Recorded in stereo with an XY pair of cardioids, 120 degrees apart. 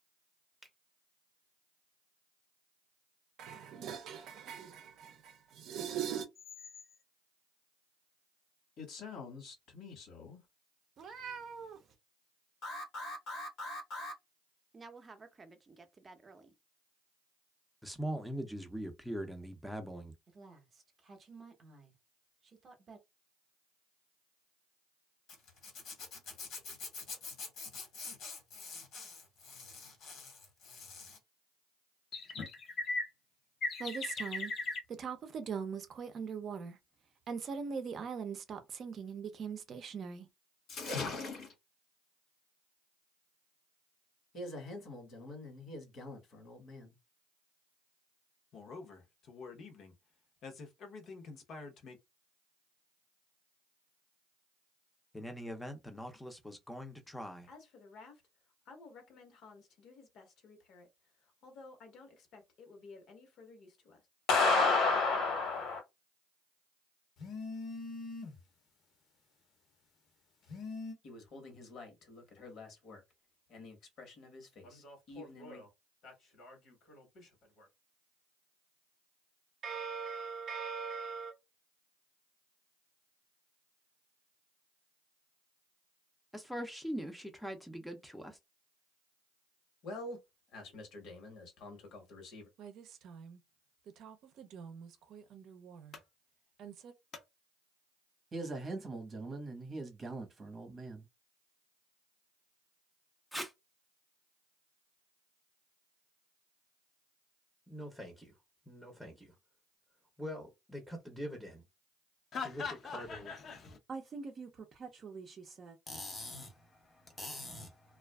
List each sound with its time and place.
0.6 s a finger snap: 5° left, 0.7 m
3.4 s dishes clattering: 65° right, 0.5 m
6.3 s a squeak: 25° left, 0.8 m
8.8 s a man speaking: 70° left, 1.4 m
11.0 s a cat meowing: 50° right, 0.5 m
12.6 s an alarm: 70° left, 1.1 m
14.7 s a woman speaking: 25° right, 0.6 m
17.8 s a man speaking: straight ahead, 0.6 m
20.3 s a woman speaking: 35° right, 0.9 m
25.3 s a zipper: 70° left, 1.4 m
32.1 s a bird: 50° left, 0.7 m
33.8 s a woman speaking: 45° right, 0.6 m
40.7 s a splash: 65° left, 1.5 m
44.3 s a man speaking: 60° left, 1.4 m
48.5 s a man speaking: 60° left, 0.9 m
55.1 s a man speaking: 10° left, 0.6 m
57.4 s a woman speaking: 65° left, 1.0 m
64.3 s a clap: 70° left, 1.3 m
67.2 s a phone buzzing: 65° left, 1.0 m
71.0 s a man speaking: 60° left, 1.1 m
74.6 s a man speaking: 65° left, 1.3 m
79.6 s a bell: 45° right, 0.7 m
86.3 s a woman speaking: 5° left, 0.6 m
89.8 s a man speaking: 65° left, 1.2 m
92.6 s a woman speaking: 65° right, 0.6 m
95.9 s a clunk: 50° left, 0.7 m
98.3 s a man speaking: 25° right, 1.0 m
103.3 s tape being pulled: 5° left, 0.5 m
107.7 s a man speaking: straight ahead, 0.8 m
112.3 s laughter: 50° left, 0.6 m
113.9 s a woman speaking: 40° right, 0.5 m
115.9 s cutlery clinking: 25° left, 0.8 m